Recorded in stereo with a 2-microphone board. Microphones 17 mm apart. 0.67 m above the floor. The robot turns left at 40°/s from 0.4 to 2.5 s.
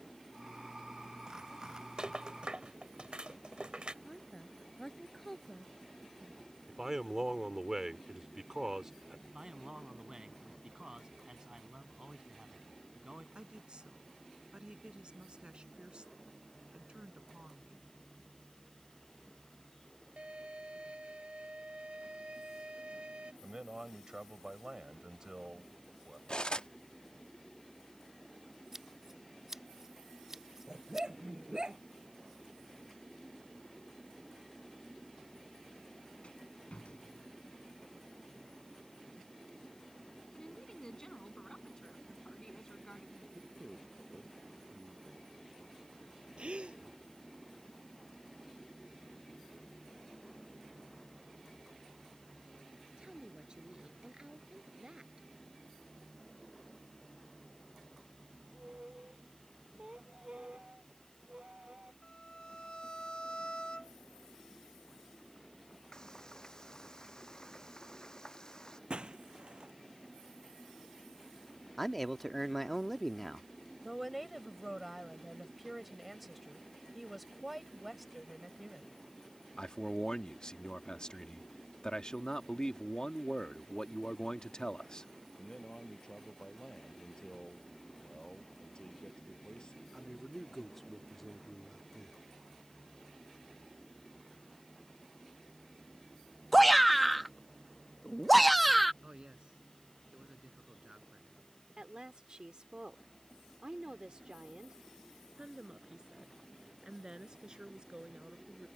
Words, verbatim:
If I am long on the way, it is because... If I am long on the way, because, as I love always to have it, going... I did so, but he bit his mustache fiercely and turned upon me. From then on, we traveled by land until... what? I'm able to earn my own living now. Though a native of Rhode Island and of Puritan ancestry, he was quite Western in appearance. I forewarn you, Signor Pastrini, that I shall not believe one word of what you are going to tell us. From then on, we travel by land until, well, until you get to the place. I mean, when you go to represent you like that. Kuya! Kuya! Oh, yes. It was a difficult job for him. At last she spoke. I know this giant. Hunt him up, he said. And then, as Fisher was going out of the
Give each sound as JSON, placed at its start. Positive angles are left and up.
{"t": 2.0, "sound": "a rattle", "side_deg": -50}
{"t": 4.0, "sound": "a woman speaking", "side_deg": 10}
{"t": 6.7, "sound": "a man speaking", "side_deg": -25}
{"t": 9.3, "sound": "a man speaking", "side_deg": -35}
{"t": 13.3, "sound": "a woman speaking", "side_deg": -55}
{"t": 20.2, "sound": "a violin", "side_deg": -80}
{"t": 23.4, "sound": "a man speaking", "side_deg": -40}
{"t": 26.3, "sound": "cutlery clinking", "side_deg": 55}
{"t": 28.7, "sound": "scissors", "side_deg": -20}
{"t": 30.7, "sound": "a dog barking", "side_deg": -45}
{"t": 36.2, "sound": "a rattle", "side_deg": 85}
{"t": 40.3, "sound": "a woman speaking", "side_deg": 35}
{"t": 43.3, "sound": "a man speaking", "side_deg": -20}
{"t": 46.4, "sound": "a gasp", "side_deg": -85}
{"t": 53.0, "sound": "a woman speaking", "side_deg": -50}
{"t": 58.3, "sound": "a squeak", "side_deg": -75}
{"t": 62.0, "sound": "a violin", "side_deg": 45}
{"t": 65.9, "sound": "frying", "side_deg": 35}
{"t": 68.9, "sound": "breaking glass", "side_deg": -60}
{"t": 71.8, "sound": "a man speaking", "side_deg": 10}
{"t": 73.8, "sound": "a woman speaking", "side_deg": 0}
{"t": 79.6, "sound": "a man speaking", "side_deg": 50}
{"t": 85.4, "sound": "a man speaking", "side_deg": 45}
{"t": 89.9, "sound": "a man speaking", "side_deg": 10}
{"t": 96.5, "sound": "a shout", "side_deg": 5}
{"t": 99.0, "sound": "a man speaking", "side_deg": -60}
{"t": 101.8, "sound": "a woman speaking", "side_deg": -55}
{"t": 105.4, "sound": "a woman speaking", "side_deg": -45}